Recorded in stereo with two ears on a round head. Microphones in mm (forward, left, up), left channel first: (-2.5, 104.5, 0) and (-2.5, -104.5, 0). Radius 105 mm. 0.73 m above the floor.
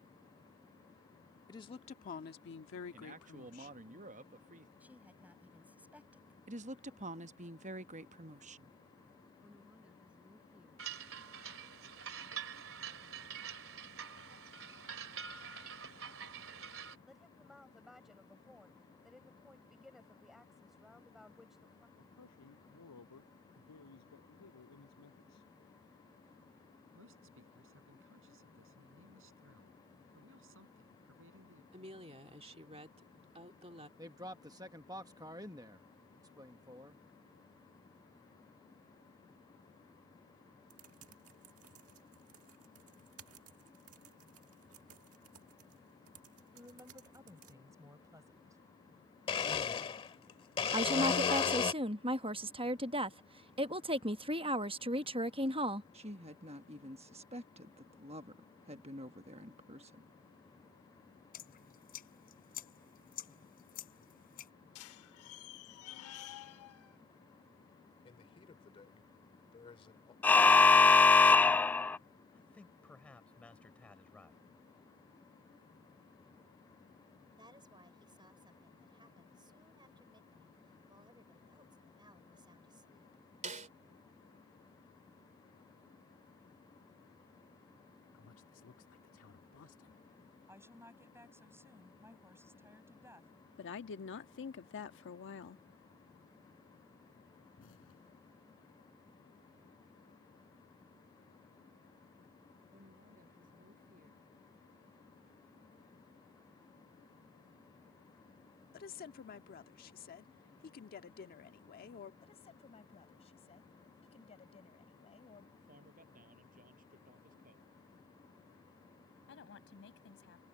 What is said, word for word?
It is looked upon as being very great promotion. In actual modern Europe, a free... She had not even suspected. It is looked upon as being very great promotion. Let him the mouth imagine of the horn, that in the point beginneth of the axis round about which the... Persian, moreover, varies but little in its methods. Most speakers have been conscious of this and nameless thrill, a real something pervading the... Amelia, as she read out the letter... They've dropped the second boxcar in there, explained Fuller. He remembered other things more pleasant. I shall not get back so soon. My horse is tired to death. It will take me three hours to reach Hurricane Hall. She had not even suspected that the lover had been over there in person. In the heat of the day, there is an... I think perhaps Master Tad is right. That is why he saw something that happened soon after midnight, while everybody else in the valley was sound asleep. How much this looks like the town of Boston. I shall not get back so soon. My horse is tired to death. But I did not think of that for a while. Let us send for my brother, she said. He can get a dinner anyway, or... Let us send for my brother, she said. He can get a dinner anyway, or... Farmer got down and John stripped off his coat. I don't want to make things happen.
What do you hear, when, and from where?
1.5 s a woman speaking: 15° left (ahead or behind); by 3.9 s 70° left (ahead or behind)
2.9 s a man speaking: 35° right (ahead or behind)
4.8 s a woman speaking: 5° right (ahead or behind)
6.5 s a woman speaking: 30° right (ahead or behind)
9.4 s a woman speaking: 5° right (ahead or behind)
10.8 s a chime: 60° right (ahead or behind)
17.1 s a woman speaking: centre (ahead or behind)
22.0 s a man speaking: 80° left
26.9 s a man speaking: 60° right (ahead or behind)
31.7 s a woman speaking: 25° right (ahead or behind)
34.0 s a man speaking: 15° right (ahead or behind)
40.7 s typing on a keyboard: 65° right (ahead or behind)
46.5 s a woman speaking: 15° right (ahead or behind)
49.3 s a blender: 25° left (ahead or behind)
50.7 s a woman speaking: 25° right (ahead or behind)
55.9 s a woman speaking: 30° right (ahead or behind)
61.3 s dripping: 40° left (ahead or behind)
64.8 s a squeak: 65° left (ahead or behind)
68.0 s a man speaking: 25° left (ahead or behind)
70.2 s a car horn: 10° left (ahead or behind)
72.3 s a man speaking: 5° left (ahead or behind)
77.4 s a woman speaking: 20° right (ahead or behind)
83.4 s a snare drum: 35° right (ahead or behind)
88.1 s a man speaking: 65° left (ahead or behind)
90.5 s a woman speaking: 10° right (ahead or behind)
93.6 s a woman speaking: 55° left (ahead or behind)
97.6 s an explosion: 60° left (ahead or behind)
102.7 s a woman speaking: 35° right (ahead or behind)
108.7 s a woman speaking: 40° left (ahead or behind)
112.2 s a woman speaking: 25° left (ahead or behind)
115.6 s a man speaking: 40° right (ahead or behind)
119.3 s a woman speaking: 55° left (ahead or behind)